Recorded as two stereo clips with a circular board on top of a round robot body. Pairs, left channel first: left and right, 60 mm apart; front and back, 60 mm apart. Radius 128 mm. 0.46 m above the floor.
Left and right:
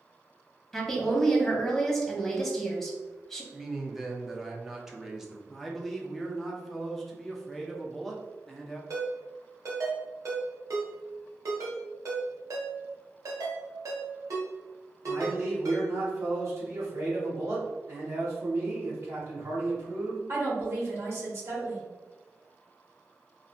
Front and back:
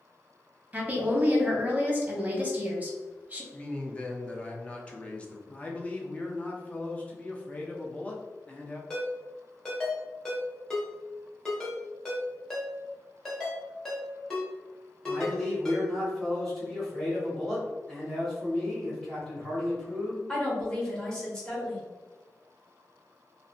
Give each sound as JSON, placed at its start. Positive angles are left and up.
{"t": 0.7, "sound": "a woman speaking", "azimuth_deg": 165, "distance_m": 1.0}
{"t": 3.5, "sound": "a man speaking", "azimuth_deg": -20, "distance_m": 0.7}
{"t": 5.5, "sound": "a man speaking", "azimuth_deg": 5, "distance_m": 0.7}
{"t": 8.9, "sound": "a ringtone", "azimuth_deg": -80, "distance_m": 1.1}
{"t": 15.1, "sound": "a man speaking", "azimuth_deg": -80, "distance_m": 1.8}
{"t": 20.3, "sound": "a woman speaking", "azimuth_deg": -70, "distance_m": 1.7}